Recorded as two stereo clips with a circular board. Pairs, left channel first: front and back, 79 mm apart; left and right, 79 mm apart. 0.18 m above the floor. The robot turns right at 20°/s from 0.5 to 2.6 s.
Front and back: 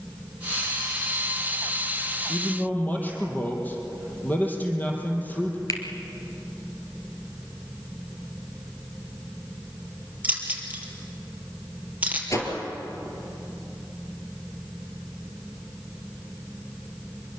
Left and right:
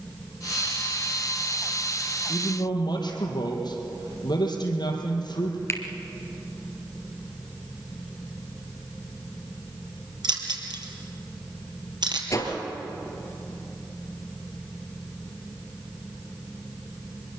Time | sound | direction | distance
2.3 | a man speaking | 60° left | 4.5 m
5.7 | a finger snap | 40° left | 2.5 m
10.2 | keys jangling | 110° right | 3 m
12.3 | a whoosh | 45° left | 4 m